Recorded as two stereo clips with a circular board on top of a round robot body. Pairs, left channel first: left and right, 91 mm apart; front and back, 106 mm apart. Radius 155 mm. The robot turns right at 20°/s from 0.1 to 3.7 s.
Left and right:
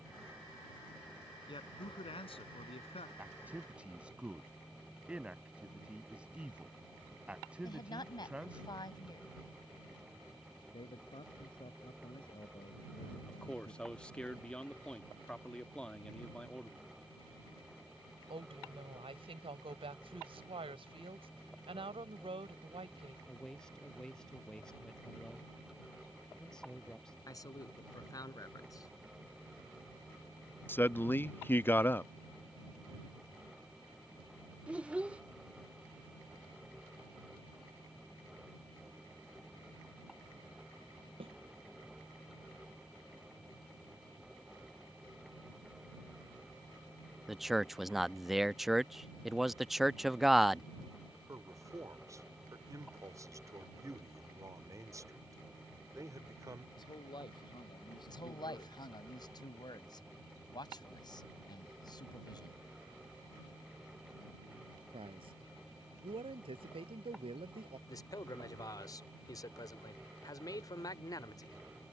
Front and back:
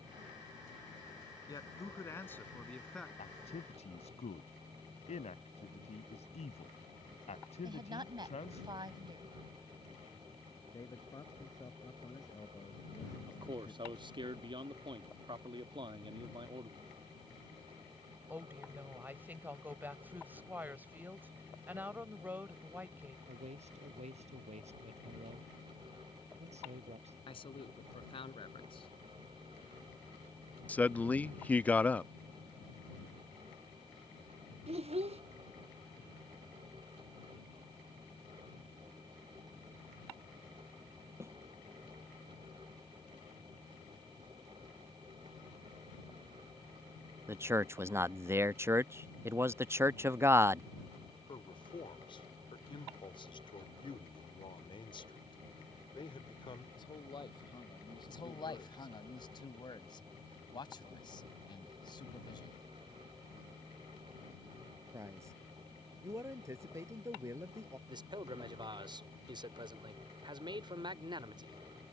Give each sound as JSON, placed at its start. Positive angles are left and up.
{"t": 1.5, "sound": "a man speaking", "azimuth_deg": 55}
{"t": 3.2, "sound": "a man speaking", "azimuth_deg": -25}
{"t": 7.6, "sound": "a woman speaking", "azimuth_deg": 130}
{"t": 10.7, "sound": "a man speaking", "azimuth_deg": 55}
{"t": 13.3, "sound": "a man speaking", "azimuth_deg": 165}
{"t": 18.3, "sound": "a woman speaking", "azimuth_deg": -105}
{"t": 23.3, "sound": "a man speaking", "azimuth_deg": 170}
{"t": 27.3, "sound": "a man speaking", "azimuth_deg": 40}
{"t": 30.7, "sound": "a man speaking", "azimuth_deg": 60}
{"t": 34.7, "sound": "a child speaking", "azimuth_deg": -170}
{"t": 41.2, "sound": "a snare drum", "azimuth_deg": -115}
{"t": 47.3, "sound": "a man speaking", "azimuth_deg": -175}
{"t": 51.3, "sound": "a man speaking", "azimuth_deg": -40}
{"t": 56.8, "sound": "a man speaking", "azimuth_deg": 50}
{"t": 58.1, "sound": "a man speaking", "azimuth_deg": 50}
{"t": 64.9, "sound": "a man speaking", "azimuth_deg": -115}
{"t": 67.9, "sound": "a man speaking", "azimuth_deg": 135}